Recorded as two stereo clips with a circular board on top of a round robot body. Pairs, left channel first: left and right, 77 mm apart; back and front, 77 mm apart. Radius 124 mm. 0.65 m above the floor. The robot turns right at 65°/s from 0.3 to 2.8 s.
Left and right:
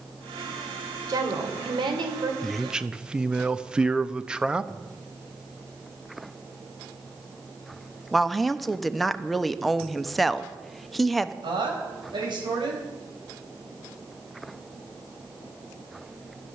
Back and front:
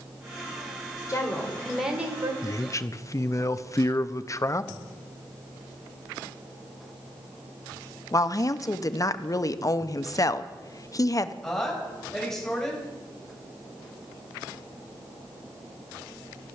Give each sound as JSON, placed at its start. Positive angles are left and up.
{"t": 1.1, "sound": "a woman speaking", "azimuth_deg": -130, "distance_m": 2.5}
{"t": 2.4, "sound": "a man speaking", "azimuth_deg": 170, "distance_m": 0.8}
{"t": 8.1, "sound": "a woman speaking", "azimuth_deg": 180, "distance_m": 0.9}
{"t": 11.4, "sound": "a woman speaking", "azimuth_deg": -95, "distance_m": 4.5}